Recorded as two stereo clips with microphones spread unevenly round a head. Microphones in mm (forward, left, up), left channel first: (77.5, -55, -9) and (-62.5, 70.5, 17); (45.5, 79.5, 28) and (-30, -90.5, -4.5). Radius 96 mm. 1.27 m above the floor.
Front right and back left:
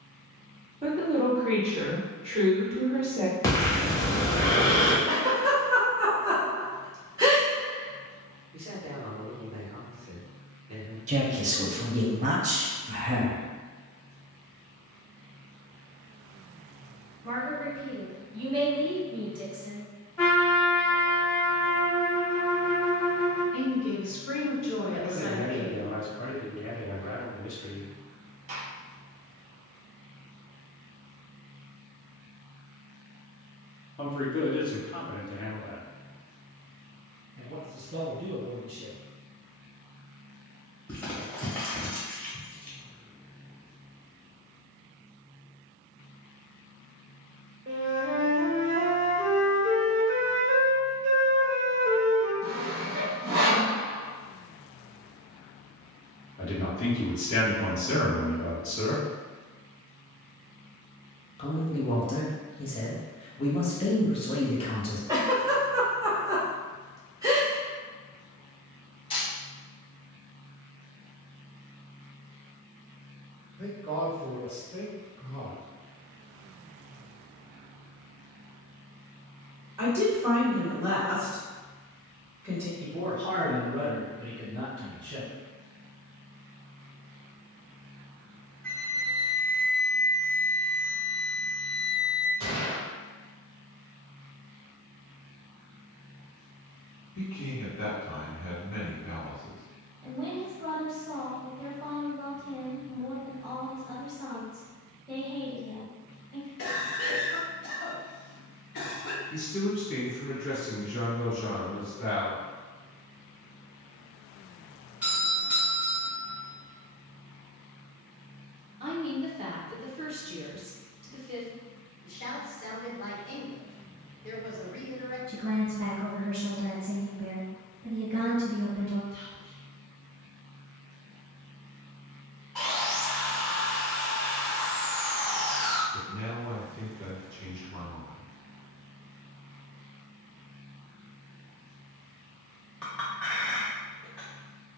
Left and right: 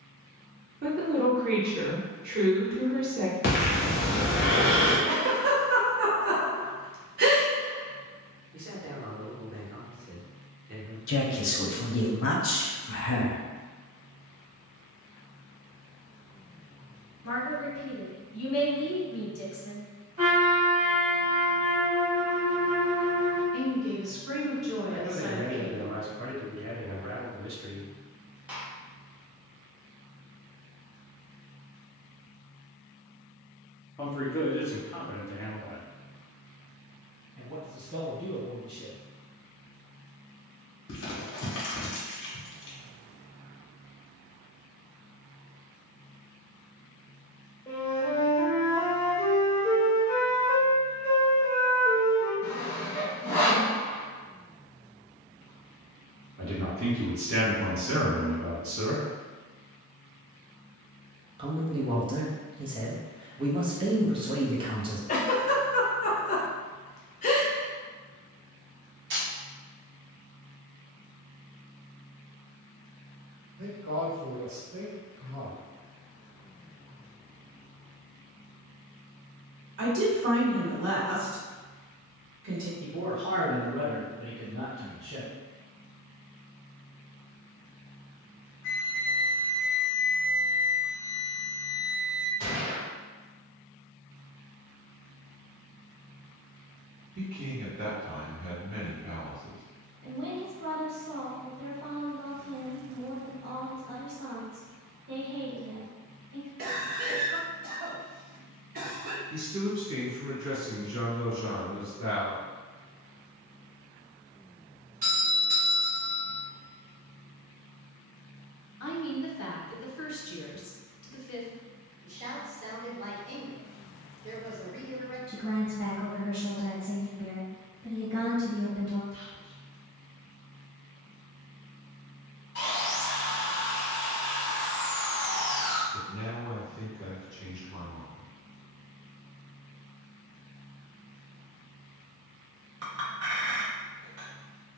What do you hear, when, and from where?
0.8 s a woman speaking: 160° right, 0.8 m
3.4 s breathing: 35° left, 0.7 m
5.1 s a giggle: 150° right, 0.6 m
8.5 s a man speaking: 160° right, 0.9 m
11.1 s a man speaking: 85° left, 0.6 m
17.2 s a woman speaking: 70° left, 0.8 m
20.2 s a trumpet: 115° right, 1.2 m
23.5 s a woman speaking: 25° right, 1.1 m
24.9 s a man speaking: 95° right, 1.1 m
28.5 s a gunshot: straight behind, 0.6 m
34.0 s a man speaking: 15° right, 0.6 m
37.4 s a man speaking: 175° right, 1.2 m
40.9 s crumpling: 40° left, 0.7 m
47.7 s a flute: 130° left, 0.6 m
52.4 s sawing: 135° left, 0.6 m
56.4 s a man speaking: 100° right, 0.7 m
61.4 s a man speaking: 75° right, 0.6 m
65.1 s a giggle: 70° left, 0.5 m
69.1 s a camera shutter: 105° right, 0.7 m
73.6 s a man speaking: 120° right, 1.1 m
79.8 s a woman speaking: 145° right, 1.0 m
82.8 s a man speaking: 175° left, 1.1 m
88.6 s a flute: 45° left, 0.5 m
92.4 s a gunshot: 160° right, 1.1 m
97.1 s a man speaking: 75° right, 0.8 m
100.0 s a woman speaking: 150° right, 1.0 m
106.6 s a cough: 75° right, 0.7 m
109.3 s a man speaking: 105° right, 1.4 m
115.0 s a doorbell: 135° right, 1.1 m
118.8 s a woman speaking: 80° left, 0.7 m
122.0 s a woman speaking: 75° right, 0.9 m
125.3 s a woman speaking: 175° right, 1.2 m
129.1 s whispering: 85° right, 1.0 m
132.6 s sawing: 50° left, 0.6 m
135.9 s a man speaking: straight behind, 1.1 m
142.8 s a clink: 130° right, 0.6 m